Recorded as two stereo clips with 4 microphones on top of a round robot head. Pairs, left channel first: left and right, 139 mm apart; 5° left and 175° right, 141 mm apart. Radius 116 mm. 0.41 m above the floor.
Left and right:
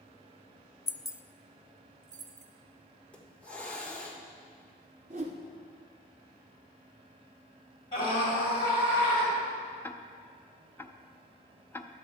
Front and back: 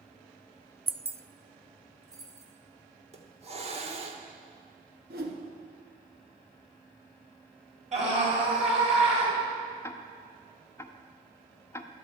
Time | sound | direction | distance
0.9 | keys jangling | 130° left | 0.5 m
3.1 | a hiss | 170° left | 1.2 m
5.1 | a whoosh | 145° right | 1.0 m
7.9 | a scream | 150° left | 4 m
9.8 | ticking | 40° left | 0.8 m